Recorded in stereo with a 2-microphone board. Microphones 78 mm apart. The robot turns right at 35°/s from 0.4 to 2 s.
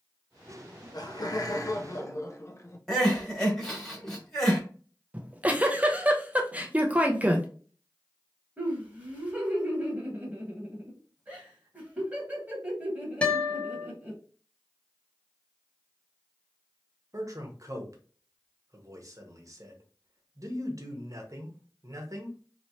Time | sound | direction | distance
0.5 | laughter | 80° left | 0.8 m
2.9 | crying | 10° left (ahead or behind) | 1.5 m
5.1 | a giggle | 20° right (ahead or behind) | 0.6 m
8.6 | laughter | 20° right (ahead or behind) | 1.3 m
13.2 | a guitar | 15° left (ahead or behind) | 0.6 m
17.1 | a man speaking | 45° right (ahead or behind) | 1.0 m